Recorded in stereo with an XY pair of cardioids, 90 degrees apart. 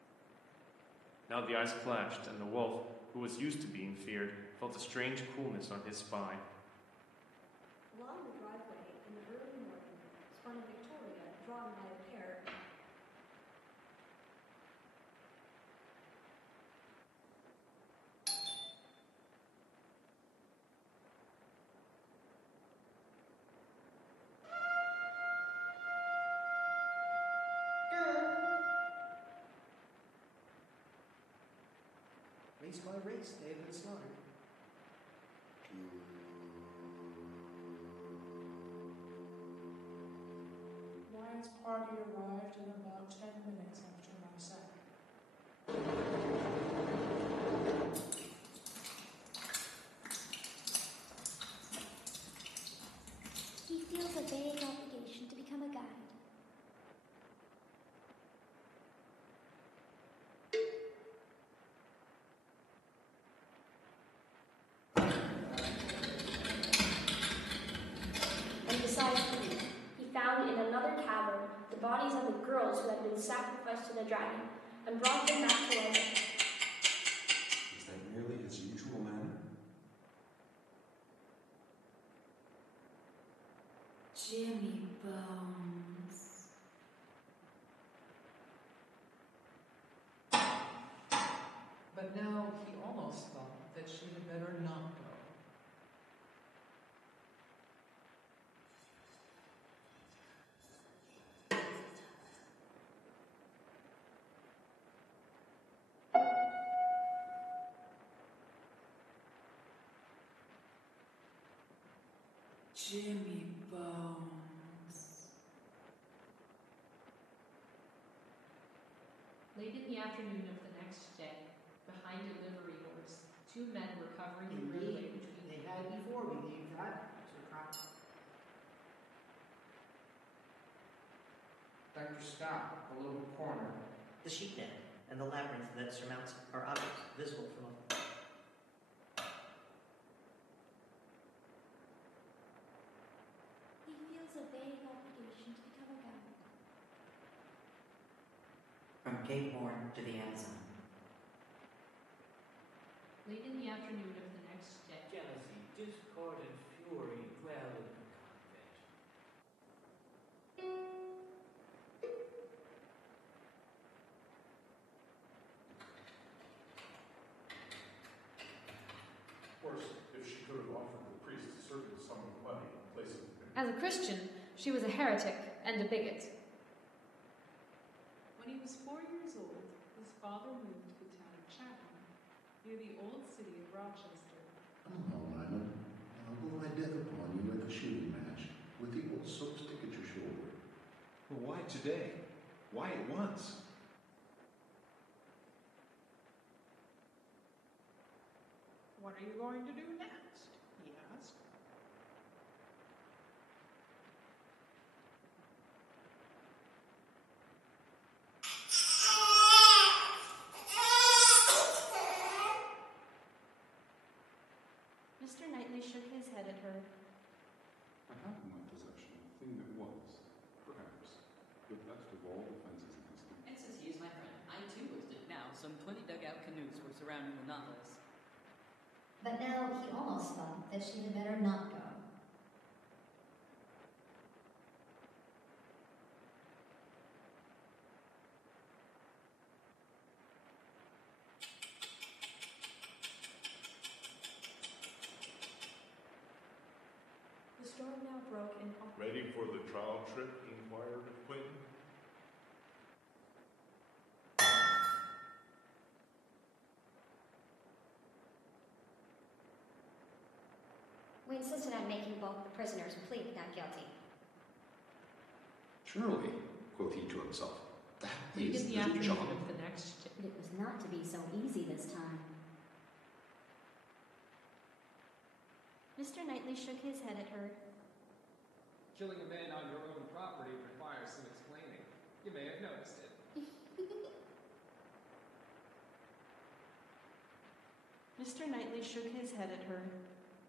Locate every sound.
1.3 s a man speaking: 20° left, 0.6 m
7.9 s a woman speaking: 25° left, 1.1 m
12.5 s a cupboard door: 55° right, 1.5 m
18.3 s a doorbell: 15° right, 0.8 m
24.4 s a trumpet: 25° right, 0.8 m
27.9 s a child speaking: 50° right, 1.9 m
32.6 s a man speaking: 45° right, 0.7 m
35.6 s singing: straight ahead, 0.5 m
41.1 s a woman speaking: 25° right, 1.2 m
45.7 s boiling: 45° left, 0.8 m
48.0 s dripping: 40° left, 0.9 m
53.7 s a woman speaking: 25° left, 0.6 m
60.5 s a cowbell: 35° right, 0.5 m
65.0 s typing on a keyboard: 10° left, 1.1 m
68.7 s a woman speaking: 55° right, 1.5 m
75.0 s ticking: 50° right, 0.6 m
77.7 s a man speaking: 25° right, 1.3 m
84.2 s a woman speaking: 60° right, 1.6 m
90.3 s tapping: 65° right, 1.2 m
91.9 s a woman speaking: 30° right, 1.2 m
98.6 s whispering: 40° right, 1.1 m
101.5 s a snare drum: 25° right, 0.7 m
106.1 s a piano: 30° right, 1.0 m
112.8 s a woman speaking: 35° right, 1.0 m
119.5 s a woman speaking: 45° right, 0.8 m
124.5 s a man speaking: 35° right, 1.2 m
127.7 s a bell: 65° right, 1.1 m
131.9 s a man speaking: 60° right, 1.7 m
134.2 s a man speaking: 30° right, 1.1 m
136.8 s a clunk: 40° right, 1.5 m
143.9 s a woman speaking: 35° left, 1.1 m
149.1 s a man speaking: 65° right, 1.4 m
153.2 s a woman speaking: 15° right, 1.0 m
155.1 s a man speaking: 60° right, 1.5 m
160.6 s a piano: 45° right, 1.1 m
162.0 s a cowbell: 20° left, 0.8 m
165.7 s typing on a keyboard: 65° right, 1.5 m
169.6 s a man speaking: 70° right, 1.5 m
173.6 s a woman speaking: 5° right, 0.6 m
178.4 s a woman speaking: 10° right, 1.0 m
184.8 s a man speaking: 65° right, 1.3 m
191.3 s a man speaking: 5° right, 0.6 m
199.0 s a woman speaking: 15° right, 0.6 m
208.4 s a baby crying: 55° right, 1.8 m
215.2 s a woman speaking: 45° right, 0.7 m
218.1 s a man speaking: 10° left, 0.9 m
223.5 s a man speaking: 45° right, 1.5 m
225.3 s a man speaking: 15° left, 0.6 m
229.2 s a woman speaking: 55° right, 1.9 m
241.4 s ticking: 5° right, 0.8 m
247.6 s a woman speaking: 15° right, 0.9 m
249.0 s a man speaking: 55° left, 0.6 m
254.4 s a chime: 50° right, 1.6 m
261.3 s a woman speaking: 55° left, 0.7 m
265.9 s a man speaking: 15° left, 0.9 m
268.3 s a woman speaking: 5° left, 0.7 m
270.2 s a woman speaking: 35° left, 0.6 m
276.0 s a woman speaking: 15° right, 0.5 m
278.9 s a man speaking: 35° right, 0.6 m
283.4 s a giggle: 15° right, 0.9 m
288.2 s a woman speaking: 25° left, 0.6 m